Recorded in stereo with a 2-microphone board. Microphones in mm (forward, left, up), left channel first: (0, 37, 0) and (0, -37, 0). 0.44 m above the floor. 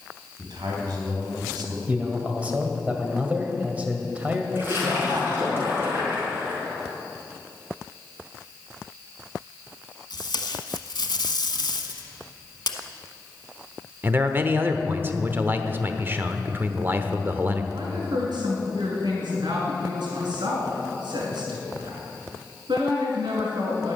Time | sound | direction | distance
0.4 | a man speaking | 65° right (ahead or behind) | 3.5 m
1.9 | a man speaking | 20° right (ahead or behind) | 2 m
4.5 | a splash | 35° right (ahead or behind) | 5 m
10.1 | tape being pulled | 70° left (ahead or behind) | 1.1 m
14.0 | a man speaking | 30° right (ahead or behind) | 1.0 m
17.8 | a woman speaking | 80° right | 5 m